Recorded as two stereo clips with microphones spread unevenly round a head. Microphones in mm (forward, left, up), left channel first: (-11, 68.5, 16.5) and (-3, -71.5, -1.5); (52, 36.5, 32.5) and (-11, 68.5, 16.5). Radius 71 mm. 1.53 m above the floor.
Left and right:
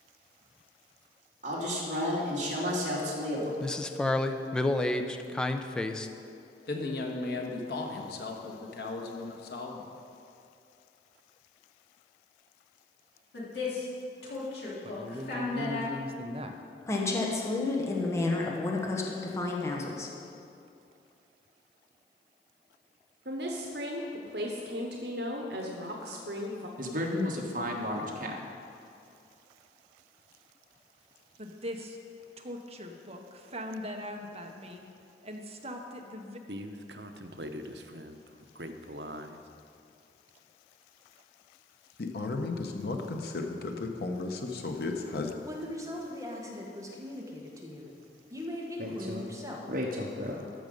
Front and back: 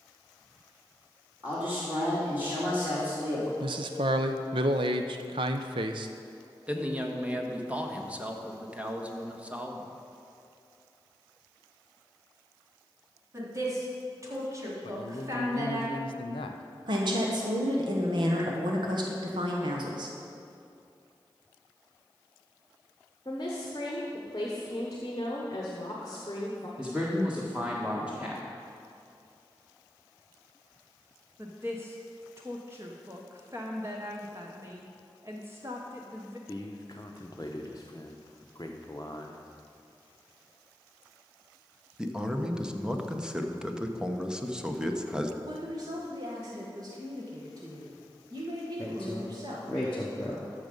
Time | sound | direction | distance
1.4 | a man speaking | 125° right | 2.5 m
3.6 | a man speaking | 175° left | 0.5 m
6.7 | a man speaking | 80° left | 1.4 m
13.3 | a woman speaking | 110° left | 3.5 m
14.8 | a man speaking | 30° right | 0.8 m
16.9 | a woman speaking | 165° left | 1.3 m
23.2 | a woman speaking | 85° right | 0.9 m
26.8 | a man speaking | 120° right | 1.4 m
31.4 | a woman speaking | 135° right | 0.9 m
36.5 | a man speaking | 80° right | 0.7 m
42.0 | a man speaking | 70° left | 1.1 m
45.4 | a woman speaking | 155° right | 1.5 m
48.8 | a woman speaking | 110° right | 0.9 m